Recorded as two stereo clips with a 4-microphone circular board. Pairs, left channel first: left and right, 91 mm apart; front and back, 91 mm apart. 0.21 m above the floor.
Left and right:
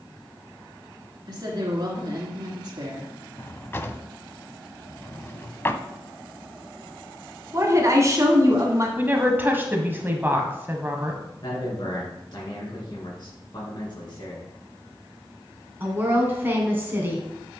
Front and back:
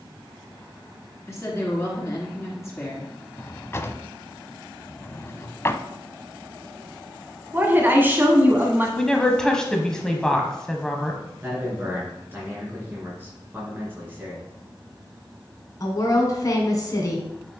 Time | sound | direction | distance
1.3 | a woman speaking | 55° right | 3 m
3.4 | a drawer | 40° left | 0.5 m
7.5 | a woman speaking | 120° right | 1.7 m
9.0 | a woman speaking | 70° right | 1.2 m
11.4 | a man speaking | 115° left | 3.5 m
15.8 | a woman speaking | 30° right | 2 m